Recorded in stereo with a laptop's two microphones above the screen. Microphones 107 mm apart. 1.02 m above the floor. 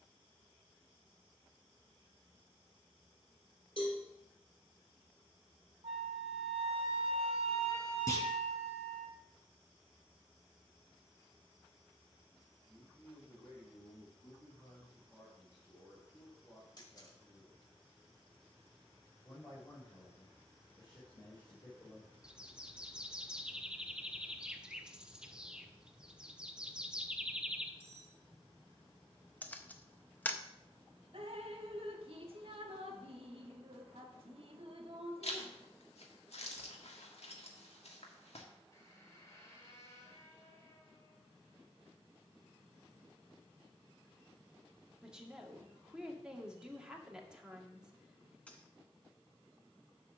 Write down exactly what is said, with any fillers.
He was awaiting Spooky Hunt's department store at two o'clock this afternoon. One by one, however, the ships managed to dip below. But you know, queer things do happen at times.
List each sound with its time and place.
3.8 s a cowbell: 50° left (ahead or behind), 3.5 m
5.8 s a flute: 65° right (ahead or behind), 1.2 m
8.1 s a clunk: 30° left (ahead or behind), 2.0 m
12.7 s a man speaking: 25° left (ahead or behind), 6 m
16.8 s a camera shutter: 40° left (ahead or behind), 2.0 m
19.2 s a man speaking: 40° left (ahead or behind), 3.5 m
22.2 s a bird: 10° right (ahead or behind), 0.6 m
27.8 s cutlery clinking: 60° right (ahead or behind), 1.9 m
29.4 s a camera shutter: 15° left (ahead or behind), 0.5 m
31.1 s dripping: 60° right (ahead or behind), 1.1 m
35.2 s a zipper: 75° left (ahead or behind), 1.7 m
38.7 s a squeak: 30° left (ahead or behind), 2.5 m
45.0 s a woman speaking: 10° right (ahead or behind), 2 m
48.5 s a dropped coin: 10° left (ahead or behind), 1.6 m